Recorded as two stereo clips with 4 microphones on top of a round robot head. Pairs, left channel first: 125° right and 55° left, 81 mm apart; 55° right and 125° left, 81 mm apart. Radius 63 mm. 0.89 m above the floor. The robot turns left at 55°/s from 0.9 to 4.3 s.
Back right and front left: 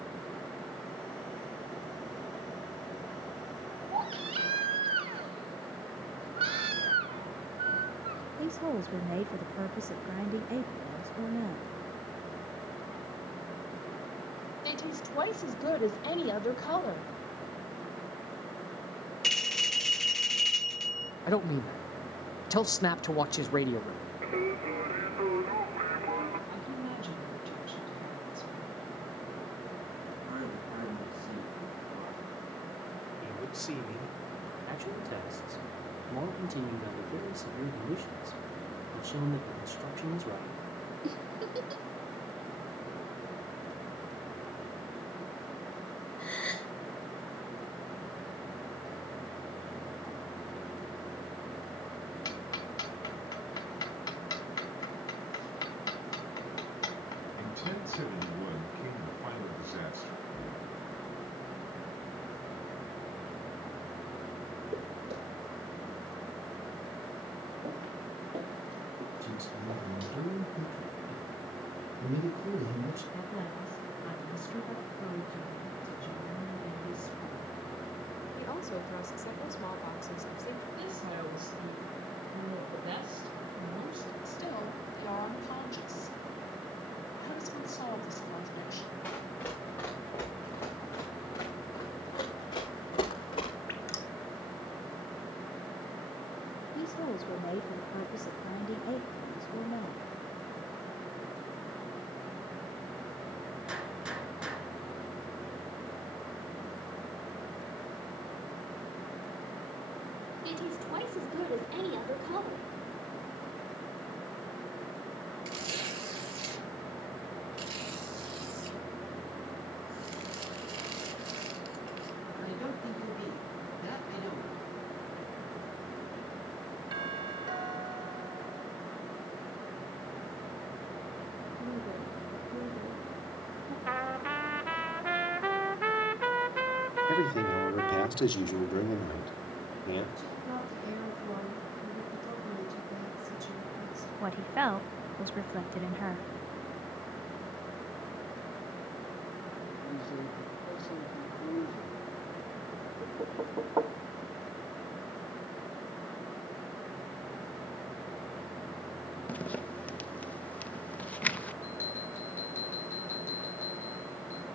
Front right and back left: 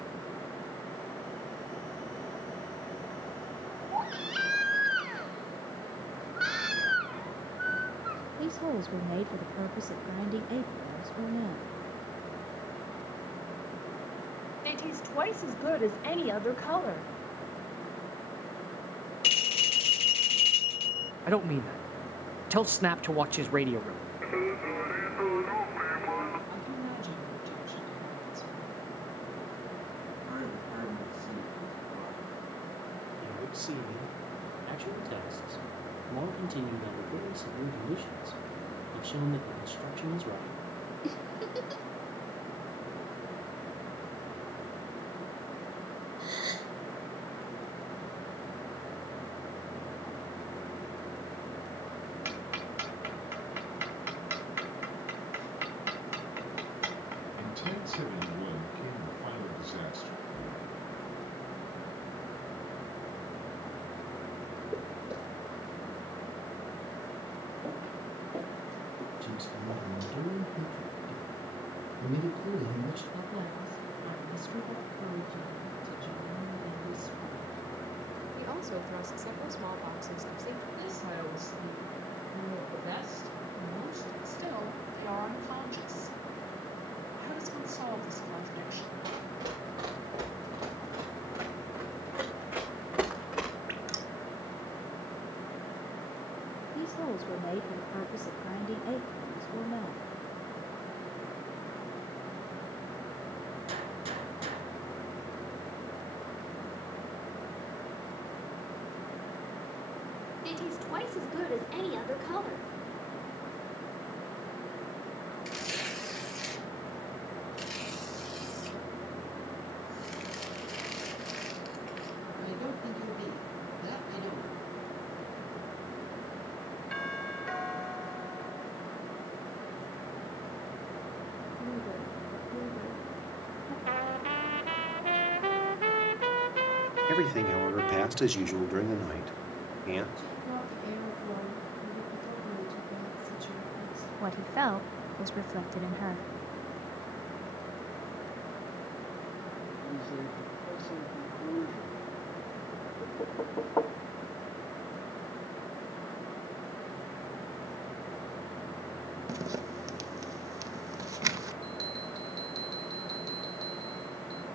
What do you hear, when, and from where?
3.9 s a baby crying: 65° left, 2.5 m; by 8.2 s 45° left, 2.5 m
8.4 s a woman speaking: 110° left, 0.6 m
14.6 s a woman speaking: 110° right, 1.4 m
19.2 s a bell: 40° right, 0.6 m
21.3 s a man speaking: 165° right, 0.9 m
24.2 s singing: 45° left, 1.6 m
26.5 s a woman speaking: 75° left, 6.5 m
30.2 s a man speaking: 75° left, 8.5 m
33.2 s a man speaking: 150° left, 2.5 m
34.7 s a man speaking: 105° left, 2 m
41.0 s a giggle: 40° left, 1.4 m
46.2 s a gasp: 160° left, 3.5 m
52.2 s ticking: 170° right, 3.5 m
57.4 s a man speaking: 115° left, 7 m
60.3 s an explosion: 145° left, 7.5 m
64.7 s footsteps: 50° left, 6 m; by 70.1 s 75° left, 9.5 m
69.2 s a man speaking: 110° left, 6.5 m
73.1 s a woman speaking: 155° left, 10 m
78.4 s a woman speaking: straight behind, 3 m
80.8 s a woman speaking: 75° left, 7.5 m
84.2 s a woman speaking: 175° right, 7 m
89.0 s running footsteps: 165° left, 8.5 m; by 93.6 s 150° right, 4.5 m
93.7 s dripping: straight behind, 2.5 m
96.8 s a woman speaking: 115° right, 1.1 m
103.7 s a gunshot: 135° left, 2 m
110.4 s a woman speaking: 40° left, 4 m
115.5 s tearing paper: 30° left, 3.5 m
122.4 s a man speaking: 155° left, 8.5 m
126.9 s a doorbell: 30° left, 6 m
131.6 s a woman speaking: 15° left, 1.4 m
133.9 s a trumpet: 125° left, 0.9 m
137.1 s a man speaking: 145° right, 2 m
140.2 s a woman speaking: 100° left, 7.5 m
144.2 s a woman speaking: 110° left, 0.7 m
149.8 s a man speaking: 125° right, 1.1 m
153.0 s knocking: 5° left, 1.3 m
159.3 s a zipper: 165° left, 1.0 m
161.6 s a bell: 170° left, 5.5 m